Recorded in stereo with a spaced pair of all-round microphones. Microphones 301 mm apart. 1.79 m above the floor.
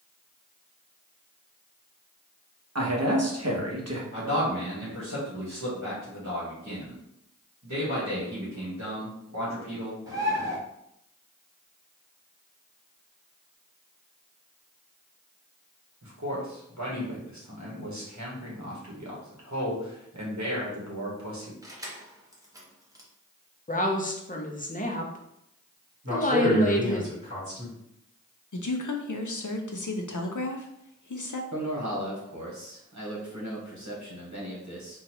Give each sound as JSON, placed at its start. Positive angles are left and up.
{"t": 2.8, "sound": "a man speaking", "side_deg": -55, "distance_m": 1.0}
{"t": 4.1, "sound": "a man speaking", "side_deg": -70, "distance_m": 1.5}
{"t": 10.1, "sound": "a bird", "side_deg": -10, "distance_m": 0.9}
{"t": 16.0, "sound": "a man speaking", "side_deg": -65, "distance_m": 1.2}
{"t": 21.6, "sound": "keys jangling", "side_deg": -10, "distance_m": 0.7}
{"t": 23.7, "sound": "a woman speaking", "side_deg": 25, "distance_m": 0.6}
{"t": 26.0, "sound": "a man speaking", "side_deg": -55, "distance_m": 1.7}
{"t": 28.5, "sound": "a woman speaking", "side_deg": 80, "distance_m": 0.6}
{"t": 31.5, "sound": "a man speaking", "side_deg": -70, "distance_m": 1.2}